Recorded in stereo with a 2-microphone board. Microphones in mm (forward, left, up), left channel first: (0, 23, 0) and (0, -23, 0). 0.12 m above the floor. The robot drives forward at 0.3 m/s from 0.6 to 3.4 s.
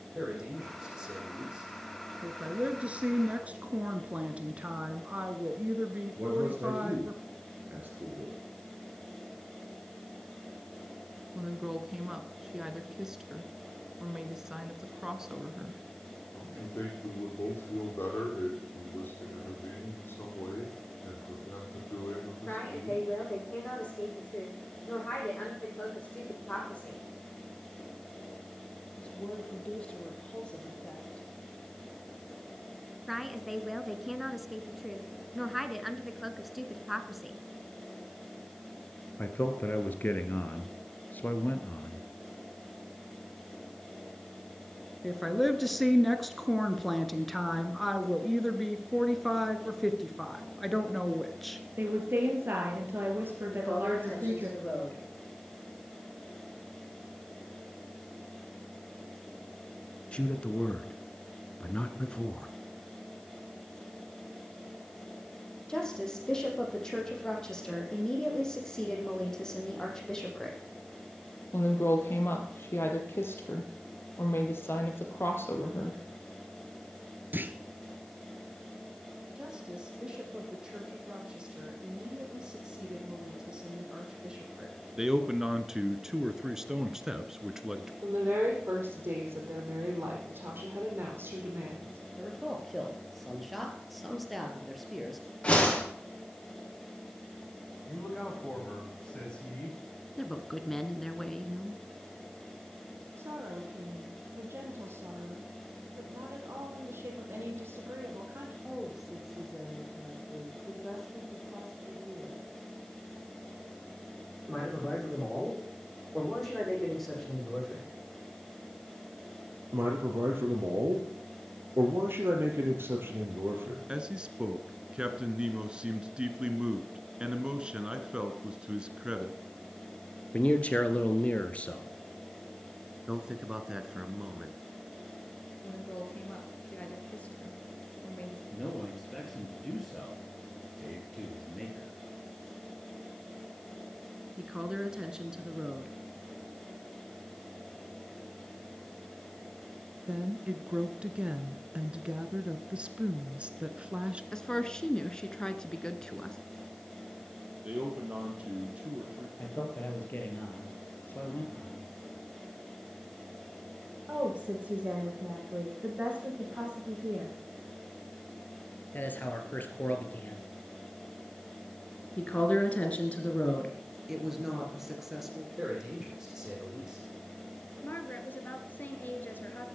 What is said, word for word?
Very dangerous, to say the least. If I live to see next corn planting time, I will either be forty-five or... That's cool. When the girl came up, she either kissed her or made a sign of the cross over her. Do you think we would both feel better if he was to intervene in some way and prevent the doing of this? Try as they will, they cannot escape the truth, nor hide it under the cloak of stupid hypocrisy. His word produced a repulsive effect. Try as they will, they cannot escape the truth, nor hide it under the cloak of stupid hypocrisy. I felt that I was getting on, so I went on. If I live to see next corn planting time, I will either be forty-five or fifty-five. I don't know which. They would stay inside until I whispered that a larger creature in the road. Shoot at the word, but not before. Justus, Bishop of the Church of Rochester, immediately succeeded Mellitus in the archbishopric. When the girl came up, she either kissed her or made a sign of the cross over her. Justus, Bishop of the Church of Rochester, immediately succeeded Mellitus in the archbishopric. They opened onto two or three stone steps, which led to... From the very first days of their married life, Natasha had announced her demand. They were both killed, some shot, some stabbed with their spears. You look out for her, says he. They're both good men in their way, you know. Sorrow came, a gentle sorrow, but not at all in the shape of any disagreeable kind. Oh, said Suzanne mechanically, the best we could possibly do. Am I to provide for them all? Or why should I make an exception in your thing? Am I to provide for them all? Or why should I make an exception in your favor? As he spoke, Captain Nemo seemed deeply moved. An emotion I felt was to his credit. Bring your chair a little nearer so. Don't think about that for a moment. When the girl came up, she either kissed her or made... No one expects him to do so, save to his maker. He called her attention to the road. Then it groped again and gathered up the spoons that flashed. As far as she knew, she tried to be good to us. They opened on to two or three. I felt that I was getting on, so I went on. Oh, said Suzanne mechanically, the best we could possibly hear. That is how our first quarrel began. He called her attention to the road. It was not a successful. Very dangerous, to say the least. Margaret was about the same age as her husband.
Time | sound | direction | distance
0.1 | a man speaking | 15° right (ahead or behind) | 6 m
2.2 | a woman speaking | 30° right (ahead or behind) | 1.4 m
6.2 | a man speaking | 40° right (ahead or behind) | 2.5 m
11.3 | a woman speaking | 15° right (ahead or behind) | 1.4 m
16.4 | a man speaking | 60° left (ahead or behind) | 5 m
22.5 | a woman speaking | 30° left (ahead or behind) | 8 m
29.0 | a woman speaking | 25° left (ahead or behind) | 3.5 m
33.1 | a woman speaking | 5° right (ahead or behind) | 1.2 m
39.2 | a man speaking | 40° left (ahead or behind) | 1.7 m
45.0 | a woman speaking | centre (ahead or behind) | 1.4 m
51.8 | a woman speaking | 55° right (ahead or behind) | 2.5 m
53.5 | a woman speaking | 40° left (ahead or behind) | 8 m
60.1 | a man speaking | 25° left (ahead or behind) | 1.5 m
65.7 | a woman speaking | 15° left (ahead or behind) | 4.5 m
71.5 | a woman speaking | 60° left (ahead or behind) | 3 m
77.3 | a clunk | 50° right (ahead or behind) | 1.1 m
79.3 | a woman speaking | 20° right (ahead or behind) | 5 m
85.0 | a man speaking | 15° right (ahead or behind) | 1.2 m
88.0 | a woman speaking | 55° right (ahead or behind) | 4.5 m
92.2 | a man speaking | centre (ahead or behind) | 3 m
95.4 | a whoosh | 25° left (ahead or behind) | 6 m
97.9 | a man speaking | 20° left (ahead or behind) | 7 m
100.2 | a woman speaking | 5° left (ahead or behind) | 1.2 m
103.2 | a woman speaking | 70° right (ahead or behind) | 3.5 m
108.6 | a woman speaking | 5° right (ahead or behind) | 3.5 m
114.5 | a man speaking | 5° left (ahead or behind) | 7 m
119.7 | a man speaking | 65° right (ahead or behind) | 3.5 m
123.9 | a man speaking | 25° right (ahead or behind) | 1.4 m
130.3 | a man speaking | 30° left (ahead or behind) | 1.6 m
133.1 | a man speaking | 20° right (ahead or behind) | 1.5 m
135.6 | a woman speaking | 30° left (ahead or behind) | 2.5 m
138.5 | a man speaking | centre (ahead or behind) | 2.5 m
144.4 | a woman speaking | 20° right (ahead or behind) | 1.1 m
150.1 | a woman speaking | 30° right (ahead or behind) | 1.2 m
154.3 | a woman speaking | 15° left (ahead or behind) | 1.2 m
157.6 | a man speaking | 30° right (ahead or behind) | 3.5 m
159.4 | a man speaking | 45° left (ahead or behind) | 3 m
164.1 | a woman speaking | 30° right (ahead or behind) | 6.5 m
168.9 | a man speaking | 45° left (ahead or behind) | 2.5 m
172.2 | a woman speaking | 30° left (ahead or behind) | 1.8 m
174.1 | a woman speaking | 10° right (ahead or behind) | 2.5 m
175.6 | a man speaking | 15° right (ahead or behind) | 6.5 m
177.8 | a woman speaking | 45° left (ahead or behind) | 2 m